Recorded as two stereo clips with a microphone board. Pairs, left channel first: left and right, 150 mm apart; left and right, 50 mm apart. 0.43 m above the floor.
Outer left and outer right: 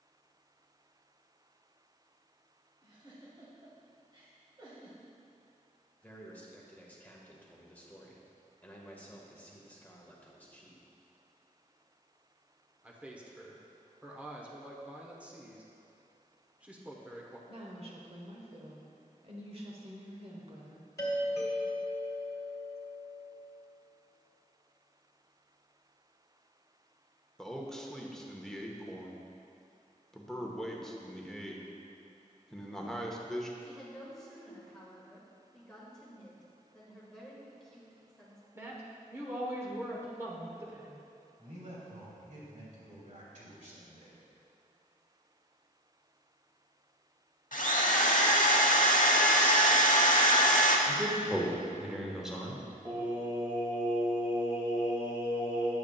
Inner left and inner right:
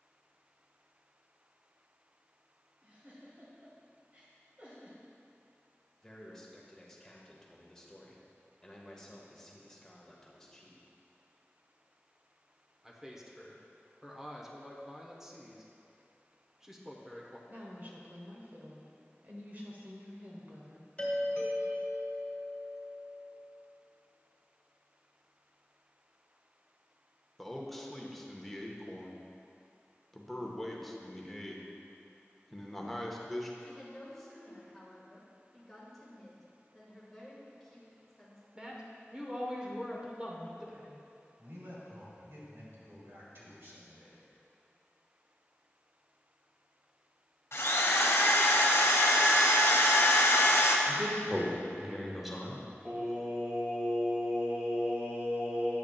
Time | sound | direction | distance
2.8 | a giggle | 35° right (ahead or behind) | 1.6 m
6.0 | a man speaking | 10° left (ahead or behind) | 1.2 m
12.8 | a man speaking | 10° right (ahead or behind) | 0.9 m
17.5 | a woman speaking | 40° right (ahead or behind) | 1.3 m
21.0 | a doorbell | 25° left (ahead or behind) | 1.8 m
27.4 | a man speaking | 5° left (ahead or behind) | 0.8 m
33.6 | a woman speaking | 5° left (ahead or behind) | 2.0 m
38.5 | a woman speaking | 20° right (ahead or behind) | 1.1 m
41.4 | a man speaking | 60° right (ahead or behind) | 2.5 m
47.5 | a drill | 65° left (ahead or behind) | 0.8 m
50.9 | a man speaking | 5° right (ahead or behind) | 1.0 m
52.9 | singing | 30° right (ahead or behind) | 2 m